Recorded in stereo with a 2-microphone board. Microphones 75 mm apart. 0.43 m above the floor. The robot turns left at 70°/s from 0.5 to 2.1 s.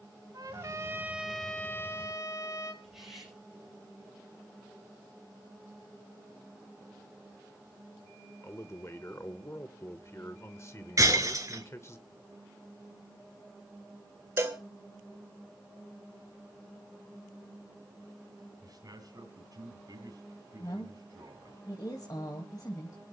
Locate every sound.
0.3 s a trumpet: 120° right, 1.9 m; by 2.7 s 130° left, 1.9 m
2.8 s cutlery clinking: 5° right (ahead or behind), 10 m
8.4 s a man speaking: 35° left (ahead or behind), 1.1 m
11.0 s breaking glass: 45° right (ahead or behind), 2 m
14.4 s a cowbell: 40° right (ahead or behind), 1.8 m
18.6 s a man speaking: 60° right (ahead or behind), 4 m
20.6 s a woman speaking: 55° left (ahead or behind), 1.9 m